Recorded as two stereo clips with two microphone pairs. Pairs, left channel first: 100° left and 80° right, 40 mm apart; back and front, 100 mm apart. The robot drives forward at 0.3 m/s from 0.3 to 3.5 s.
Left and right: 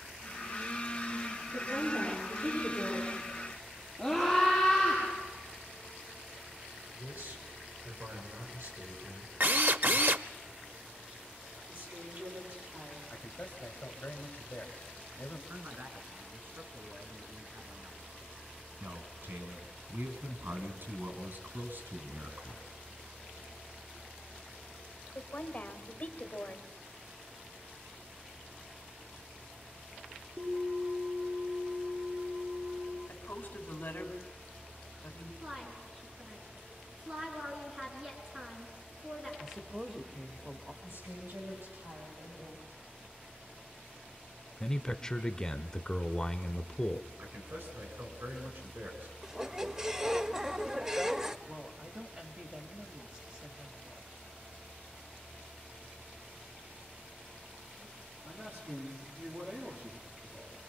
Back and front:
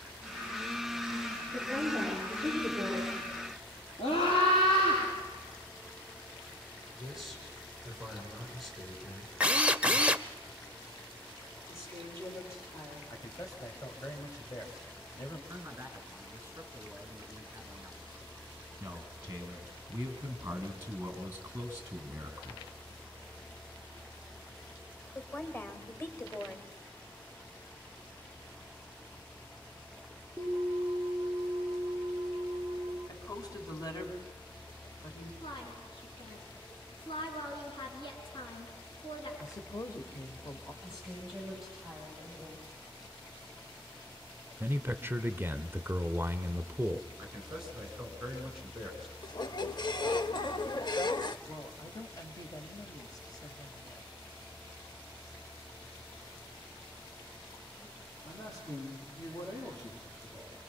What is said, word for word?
This, if I am not mistaken. This angel looked tired. I confess that I felt very much there. Never turned my back upon it. Strictly what I didn't have on my mind. No, Taylor. We have been parted to what was close to a miracle. With one bound, he leaped aboard. I posted the letter, but he... Fly, she said. Fly while you have yet time, for that... I suppose you can. The stranger looked tired and old. Then he pictured again the girl lying in the pool. I confess that I felt very much embarrassed. Well, I don't envy them in the least, said Daniel. I'm asking you what ails you.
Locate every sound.
1.5 s a woman speaking: 75° right, 7 m; by 3.1 s 80° right, 6.5 m
4.0 s a scream: 160° right, 9.5 m
6.9 s a man speaking: 90° right, 5.5 m
9.4 s a drill: 75° right, 0.5 m
11.7 s a woman speaking: 110° right, 8.5 m
13.1 s a man speaking: 140° left, 1.9 m
15.5 s a man speaking: 60° right, 4 m
18.8 s a man speaking: 65° right, 3 m
25.1 s a woman speaking: 135° left, 2.0 m
30.4 s a bell: 115° right, 7.5 m
33.1 s a woman speaking: 140° left, 2.5 m
35.4 s a woman speaking: 145° right, 5 m
39.4 s a woman speaking: 150° right, 1.3 m
40.8 s a woman speaking: 80° right, 10 m
44.6 s a man speaking: 45° left, 0.9 m
47.2 s a man speaking: 85° right, 4.5 m
49.2 s a squeak: 155° right, 0.5 m
51.5 s a woman speaking: 140° right, 1.9 m
58.2 s a man speaking: 120° right, 7.5 m